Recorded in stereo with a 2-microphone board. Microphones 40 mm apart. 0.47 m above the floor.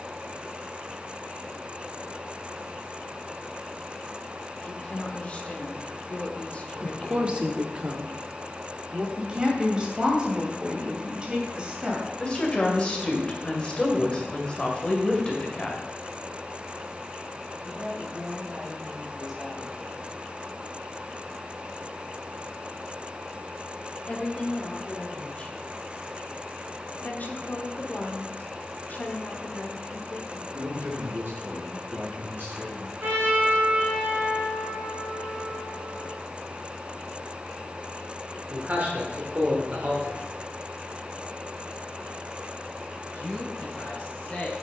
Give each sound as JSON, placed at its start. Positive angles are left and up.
{"t": 4.5, "sound": "a woman speaking", "side_deg": 30, "distance_m": 1.2}
{"t": 6.8, "sound": "a woman speaking", "side_deg": -25, "distance_m": 1.1}
{"t": 9.2, "sound": "a woman speaking", "side_deg": -20, "distance_m": 2.5}
{"t": 12.2, "sound": "a woman speaking", "side_deg": 30, "distance_m": 2.0}
{"t": 17.6, "sound": "a woman speaking", "side_deg": -5, "distance_m": 3.0}
{"t": 24.1, "sound": "a woman speaking", "side_deg": 30, "distance_m": 1.1}
{"t": 27.0, "sound": "a woman speaking", "side_deg": 45, "distance_m": 1.2}
{"t": 30.5, "sound": "a man speaking", "side_deg": -60, "distance_m": 4.5}
{"t": 33.0, "sound": "a trumpet", "side_deg": -65, "distance_m": 4.5}
{"t": 38.5, "sound": "a man speaking", "side_deg": -45, "distance_m": 1.7}
{"t": 43.1, "sound": "a woman speaking", "side_deg": 40, "distance_m": 1.7}